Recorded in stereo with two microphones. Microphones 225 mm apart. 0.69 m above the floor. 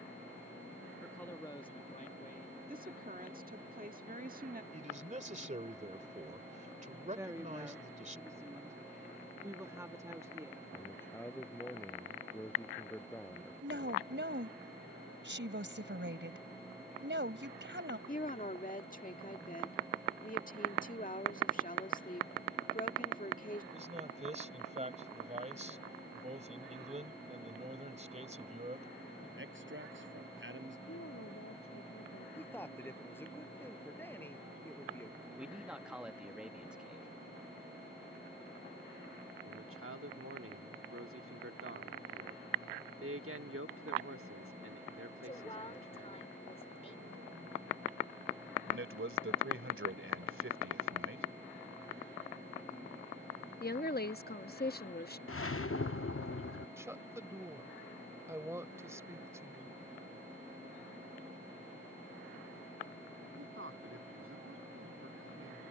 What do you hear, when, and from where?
1.0 s a man speaking: centre (ahead or behind); by 2.6 s 45° left (ahead or behind)
2.7 s a woman speaking: 40° right (ahead or behind)
4.7 s a man speaking: 30° right (ahead or behind)
7.2 s a woman speaking: 15° right (ahead or behind)
10.7 s a man speaking: 10° left (ahead or behind)
13.6 s a woman speaking: 55° right (ahead or behind)
18.1 s a woman speaking: 35° left (ahead or behind)
23.7 s a man speaking: 30° right (ahead or behind)
29.4 s a man speaking: 60° right (ahead or behind)
30.9 s a woman speaking: 75° left (ahead or behind)
32.4 s a man speaking: 10° left (ahead or behind)
35.4 s a man speaking: 5° right (ahead or behind)
39.5 s a man speaking: 70° right (ahead or behind)
45.2 s a woman speaking: 25° left (ahead or behind)
48.7 s a man speaking: 60° right (ahead or behind)
53.6 s a woman speaking: 45° left (ahead or behind)
55.3 s a whoosh: 70° left (ahead or behind)
56.8 s a woman speaking: 10° right (ahead or behind)
63.4 s a man speaking: 70° right (ahead or behind)